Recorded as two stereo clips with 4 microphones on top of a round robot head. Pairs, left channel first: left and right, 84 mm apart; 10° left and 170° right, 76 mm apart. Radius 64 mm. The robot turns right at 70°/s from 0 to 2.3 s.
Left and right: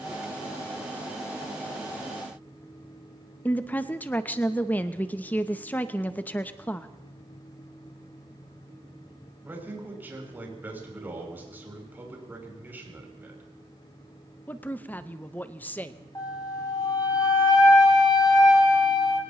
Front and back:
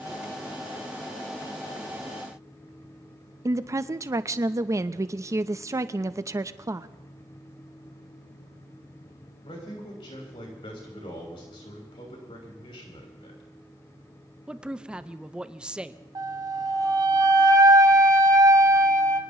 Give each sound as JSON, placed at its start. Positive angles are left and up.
{"t": 3.5, "sound": "a woman speaking", "azimuth_deg": 155, "distance_m": 0.7}
{"t": 9.4, "sound": "a man speaking", "azimuth_deg": -25, "distance_m": 6.5}
{"t": 14.5, "sound": "a woman speaking", "azimuth_deg": 125, "distance_m": 0.9}
{"t": 16.1, "sound": "a flute", "azimuth_deg": 150, "distance_m": 2.0}